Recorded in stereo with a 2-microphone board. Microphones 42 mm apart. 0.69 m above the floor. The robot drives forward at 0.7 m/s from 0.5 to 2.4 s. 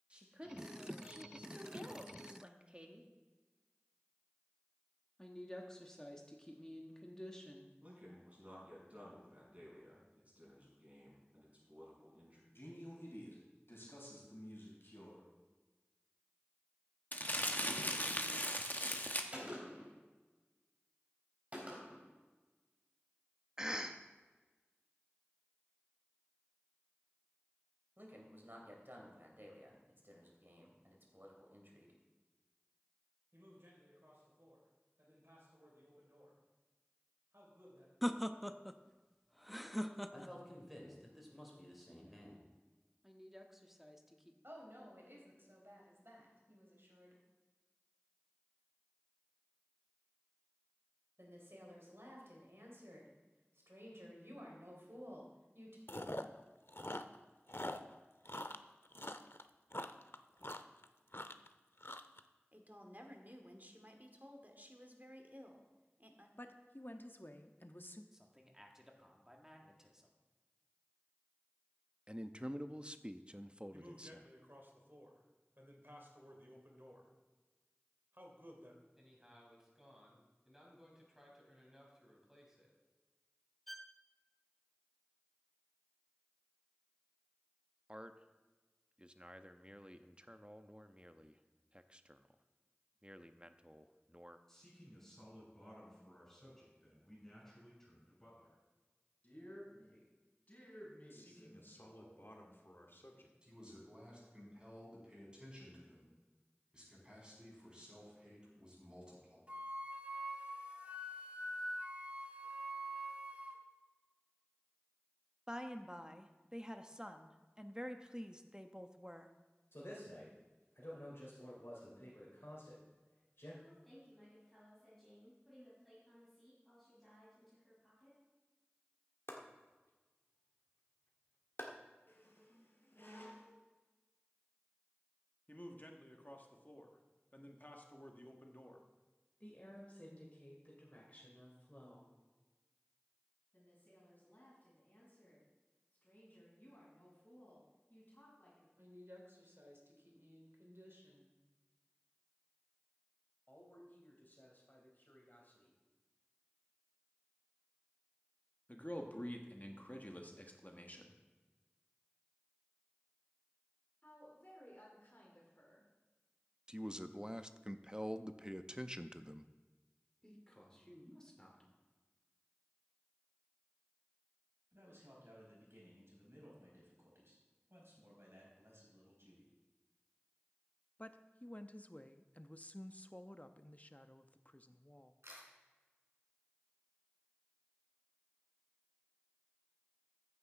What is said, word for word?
She couldn't. She was too ill, explained Katie. I need exercise to keep me in condition. Lincoln was not yet done with Vandalia, its dinners of game, and its political intrigue. Genial idiot discusses the music cure. Lincoln was not yet done with Vandalia, its dinners of game, and its political intrigue. He moved gently across the floor, and then passed toward the open door. How good that I felt convinced that this must be the same man. I need exercise to keep... Oh no, it isn't so bad as that, he was assured. Then the sailors laughed and answered, Stranger, you are no fool. You t- Doll never knew when she might be told that she was very ill. And, uh, but he went his way and was soon something acted upon by magnetism. An interminable speech unfolded itself. He moved gently across the floor and then passed toward the open door. How good that... Anyhow, it's gone, and I'm going to try to earn enough to replace it. Art is neither merely internal nor merely external. Merely mental, nor... Seeking a solid bottom for our subject, then, we naturally turn to Butler. Dear me, dear me. Seeking a solid bottom for our subject, he was at last compelled to pay attention to him. His capacity for self-hate was multiplied. By and by, they had a son, and very pleased they both were. So this night, I don't know just what it was in the paper that caused it. Jen... Oh, thank you, my good fellow, said Jane, putting the plate on the seat while she dived into her pocket. He moved gently across the floor, and then passed toward the open door. The arrows indicate the direction of flow. Then the sailors laughed and answered, Stranger, you are no fool. You talk like a... I need exercise to keep me in condition. All were eager to satisfy their curiosity. The girl breathed an incredulous exclamation. How very unkind of her. He was at last compelled to pay attention to them. Because you must not. And I was helped out in the beginning into the middle of my difficulties, once more by that blessed little Judy. But he went his way and was soon swallowed up in the shadow of the prison wall.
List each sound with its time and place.
0.1 s a woman speaking: 30° right (ahead or behind), 1.2 m; by 3.1 s 25° right (ahead or behind), 1.3 m
5.2 s a woman speaking: 15° left (ahead or behind), 1.1 m
7.8 s a man speaking: 35° right (ahead or behind), 6 m
12.6 s a man speaking: 65° left (ahead or behind), 3.5 m
17.1 s crumpling: 45° left (ahead or behind), 1.0 m
19.3 s a gunshot: 30° right (ahead or behind), 3.5 m
23.6 s a cough: 15° right (ahead or behind), 0.6 m
28.0 s a man speaking: 50° right (ahead or behind), 3 m
33.3 s a man speaking: 75° right (ahead or behind), 4 m
38.0 s laughter: centre (ahead or behind), 0.5 m
40.1 s a man speaking: centre (ahead or behind), 3 m
43.0 s a woman speaking: 10° right (ahead or behind), 1.3 m
44.4 s a woman speaking: 65° right (ahead or behind), 3.5 m
51.2 s a woman speaking: 75° right (ahead or behind), 3.5 m
55.9 s chewing: 60° left (ahead or behind), 0.6 m
62.5 s a woman speaking: 40° right (ahead or behind), 1.6 m
66.4 s a woman speaking: 50° left (ahead or behind), 0.9 m
68.1 s a man speaking: 10° right (ahead or behind), 1.7 m
72.1 s a man speaking: 25° right (ahead or behind), 0.5 m
73.7 s a man speaking: 55° right (ahead or behind), 2.5 m
79.0 s a man speaking: 10° right (ahead or behind), 3.5 m
83.7 s a violin: 5° left (ahead or behind), 0.6 m
87.9 s a man speaking: 25° right (ahead or behind), 0.6 m
94.5 s a man speaking: 10° left (ahead or behind), 6 m
99.2 s a woman speaking: 35° left (ahead or behind), 5 m
101.1 s a man speaking: 60° left (ahead or behind), 2 m
103.4 s a man speaking: 20° right (ahead or behind), 6 m
109.5 s a flute: 30° right (ahead or behind), 1.3 m
115.5 s a woman speaking: 15° right (ahead or behind), 0.8 m
119.7 s a man speaking: 65° left (ahead or behind), 3 m
123.6 s a woman speaking: centre (ahead or behind), 6 m
129.3 s chopping: 70° left (ahead or behind), 1.6 m
132.1 s a squeak: 60° left (ahead or behind), 2.5 m
135.5 s a man speaking: 45° left (ahead or behind), 1.3 m
139.4 s a woman speaking: 35° left (ahead or behind), 2.5 m
143.5 s a woman speaking: 35° left (ahead or behind), 5.5 m
148.8 s a woman speaking: 70° right (ahead or behind), 3 m
153.5 s a man speaking: 45° left (ahead or behind), 3 m
158.7 s a man speaking: 40° left (ahead or behind), 1.2 m
164.0 s a woman speaking: 50° left (ahead or behind), 2.5 m
166.7 s a man speaking: 20° right (ahead or behind), 0.5 m
170.2 s a man speaking: 15° left (ahead or behind), 2.5 m
174.7 s a man speaking: 80° right, 5 m
181.0 s a woman speaking: 35° left (ahead or behind), 0.5 m
185.2 s a camera shutter: 85° right, 3.5 m